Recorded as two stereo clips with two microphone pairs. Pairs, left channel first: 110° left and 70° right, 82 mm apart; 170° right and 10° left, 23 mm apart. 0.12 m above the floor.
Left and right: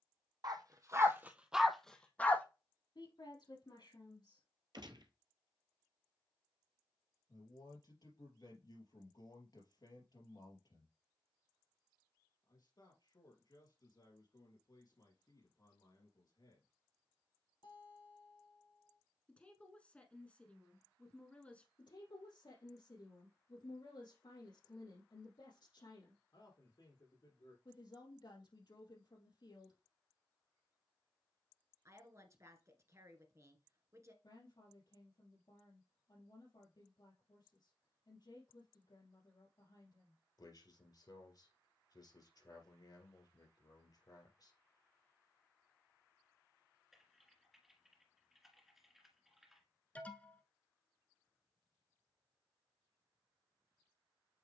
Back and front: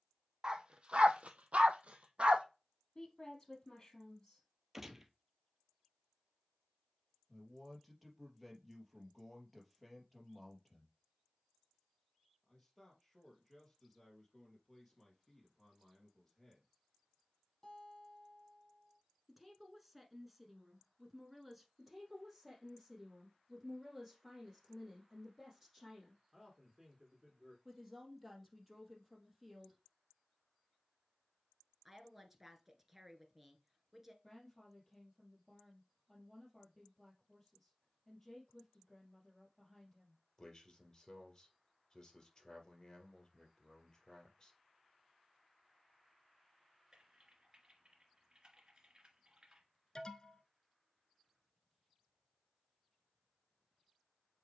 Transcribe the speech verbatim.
Wheatbreads with mushrooms. I wanted to prevent you from going to Phantom Mountain. I stopped short just as I was going to place my feet upon my uncle's head. The table was set in the sitting room with Marilla's the table was set in the sitting room with Marilla's finest linen and the best china. I often think that the good work. With his own guns, we drove him from the field. I have a lunch basket to carry with me, which it grandfather came from the barn on one of our big black horses, and Jake lifted grandmother up behind him. Glaciers themselves, just as traveling animals make their own tracks.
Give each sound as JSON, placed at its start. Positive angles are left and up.
{"t": 0.4, "sound": "a dog barking", "azimuth_deg": -40, "distance_m": 1.1}
{"t": 3.0, "sound": "a woman speaking", "azimuth_deg": 130, "distance_m": 3.5}
{"t": 4.7, "sound": "a gunshot", "azimuth_deg": -65, "distance_m": 0.9}
{"t": 7.3, "sound": "a man speaking", "azimuth_deg": 100, "distance_m": 3.0}
{"t": 12.4, "sound": "a man speaking", "azimuth_deg": 100, "distance_m": 3.0}
{"t": 17.6, "sound": "a guitar", "azimuth_deg": 120, "distance_m": 4.0}
{"t": 19.3, "sound": "a woman speaking", "azimuth_deg": 75, "distance_m": 1.1}
{"t": 21.8, "sound": "a woman speaking", "azimuth_deg": 100, "distance_m": 4.0}
{"t": 26.3, "sound": "a man speaking", "azimuth_deg": 85, "distance_m": 5.0}
{"t": 27.6, "sound": "a woman speaking", "azimuth_deg": 95, "distance_m": 3.0}
{"t": 31.9, "sound": "a woman speaking", "azimuth_deg": -60, "distance_m": 1.5}
{"t": 34.2, "sound": "a woman speaking", "azimuth_deg": 105, "distance_m": 3.5}
{"t": 40.4, "sound": "a man speaking", "azimuth_deg": 135, "distance_m": 2.5}
{"t": 46.9, "sound": "typing on a keyboard", "azimuth_deg": 15, "distance_m": 1.9}
{"t": 50.0, "sound": "an alarm", "azimuth_deg": 160, "distance_m": 1.0}